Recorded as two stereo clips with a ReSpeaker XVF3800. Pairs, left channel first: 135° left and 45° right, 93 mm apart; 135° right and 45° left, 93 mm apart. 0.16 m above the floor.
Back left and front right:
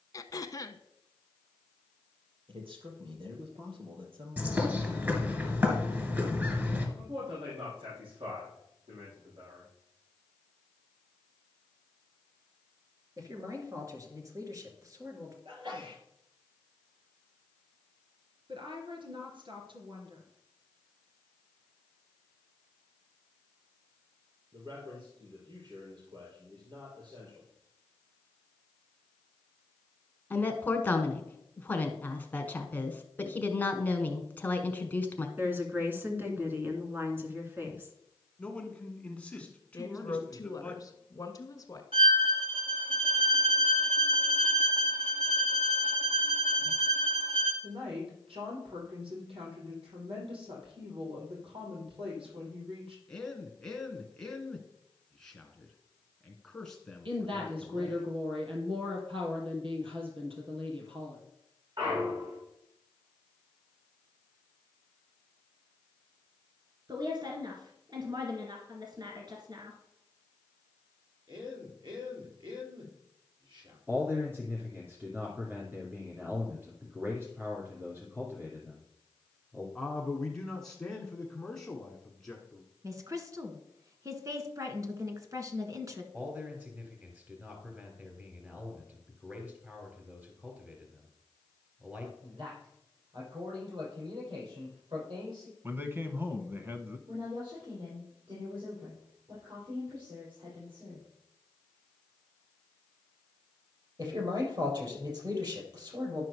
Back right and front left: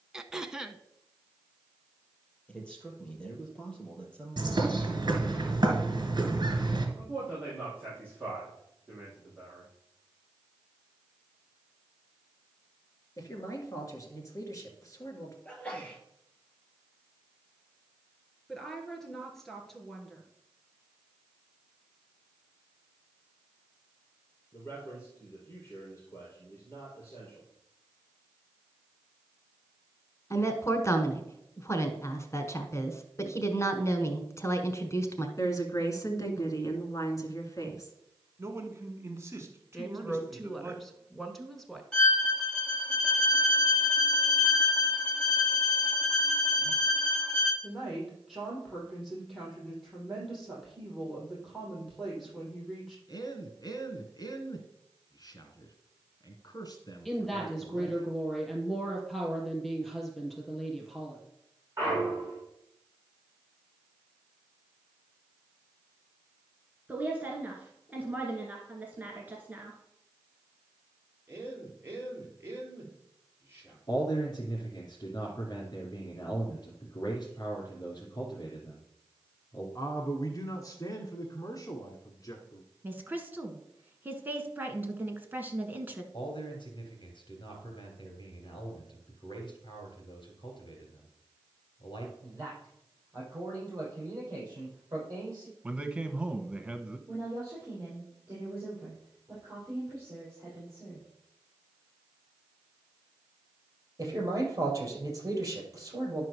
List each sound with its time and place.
0.1 s throat clearing: 125° left, 0.6 m
2.5 s a man speaking: 60° right, 3.5 m
4.4 s a bird: 20° left, 2.5 m
7.0 s a man speaking: 30° right, 6 m
13.2 s a man speaking: 90° right, 2.5 m
15.4 s a sneeze: 60° right, 3.5 m
18.5 s a woman speaking: 50° right, 2.5 m
24.5 s a man speaking: 70° right, 3.5 m
30.3 s a woman speaking: 165° right, 1.3 m
35.4 s a woman speaking: 100° right, 2 m
38.4 s a man speaking: 70° left, 1.6 m
39.7 s a woman speaking: 135° left, 1.3 m
41.9 s a violin: 55° right, 2 m
47.6 s a woman speaking: 45° right, 5.5 m
53.1 s a man speaking: 145° right, 2 m
57.0 s a woman speaking: 50° right, 3 m
61.8 s a clunk: 20° right, 6.5 m
66.9 s a woman speaking: 20° right, 2.0 m
71.3 s a man speaking: 15° right, 4 m
73.9 s a man speaking: 105° right, 2 m
79.8 s a man speaking: 145° right, 1.3 m
82.8 s a woman speaking: 15° right, 1.6 m
86.1 s a man speaking: 115° right, 3 m
92.2 s a man speaking: 15° right, 6 m
95.6 s a man speaking: 15° right, 1.1 m
97.1 s a woman speaking: 15° right, 5.5 m
104.0 s a man speaking: 5° right, 4 m